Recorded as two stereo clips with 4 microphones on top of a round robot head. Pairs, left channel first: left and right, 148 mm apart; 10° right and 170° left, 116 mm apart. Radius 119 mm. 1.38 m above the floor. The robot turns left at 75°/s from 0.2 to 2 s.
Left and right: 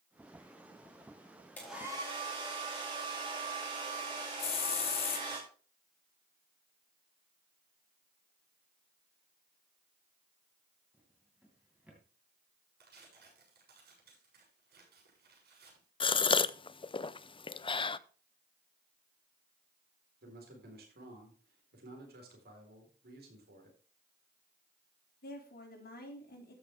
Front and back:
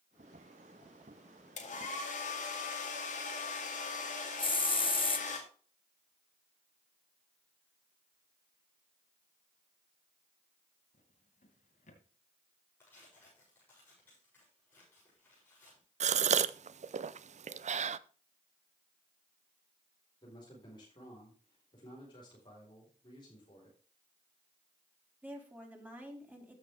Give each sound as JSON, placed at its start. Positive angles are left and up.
{"t": 1.6, "sound": "a hair dryer", "azimuth_deg": 10, "distance_m": 2.5}
{"t": 4.4, "sound": "a hiss", "azimuth_deg": 35, "distance_m": 1.3}
{"t": 10.9, "sound": "a drawer", "azimuth_deg": -5, "distance_m": 2.5}
{"t": 12.8, "sound": "tearing paper", "azimuth_deg": -85, "distance_m": 7.5}
{"t": 16.0, "sound": "a gasp", "azimuth_deg": 150, "distance_m": 0.6}
{"t": 20.2, "sound": "a man speaking", "azimuth_deg": -70, "distance_m": 4.0}
{"t": 25.2, "sound": "a woman speaking", "azimuth_deg": 95, "distance_m": 4.0}